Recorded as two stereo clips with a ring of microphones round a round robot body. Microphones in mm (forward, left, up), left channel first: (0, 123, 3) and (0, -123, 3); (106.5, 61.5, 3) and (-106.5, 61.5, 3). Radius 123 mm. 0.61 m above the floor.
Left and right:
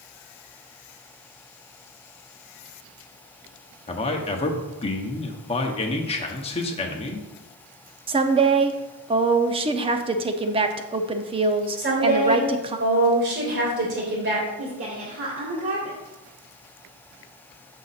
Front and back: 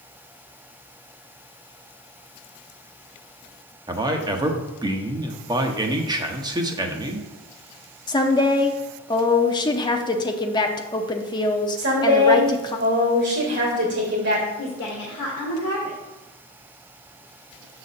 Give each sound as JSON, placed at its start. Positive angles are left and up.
{"t": 3.9, "sound": "a man speaking", "azimuth_deg": 130, "distance_m": 0.9}
{"t": 8.1, "sound": "a woman speaking", "azimuth_deg": -50, "distance_m": 0.6}
{"t": 11.8, "sound": "a woman speaking", "azimuth_deg": -135, "distance_m": 3.0}
{"t": 14.6, "sound": "a woman speaking", "azimuth_deg": -50, "distance_m": 1.9}